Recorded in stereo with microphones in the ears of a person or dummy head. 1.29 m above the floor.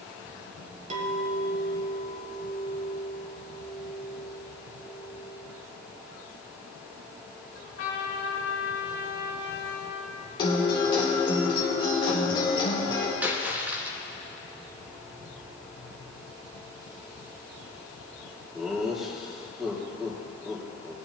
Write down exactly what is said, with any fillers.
Hmm.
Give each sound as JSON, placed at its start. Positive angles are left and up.
{"t": 0.9, "sound": "a clink", "side_deg": -40, "distance_m": 1.9}
{"t": 7.5, "sound": "a trumpet", "side_deg": 60, "distance_m": 4.0}
{"t": 10.4, "sound": "a guitar", "side_deg": 25, "distance_m": 2.0}
{"t": 13.2, "sound": "a splash", "side_deg": -10, "distance_m": 1.0}
{"t": 18.5, "sound": "laughter", "side_deg": 0, "distance_m": 2.5}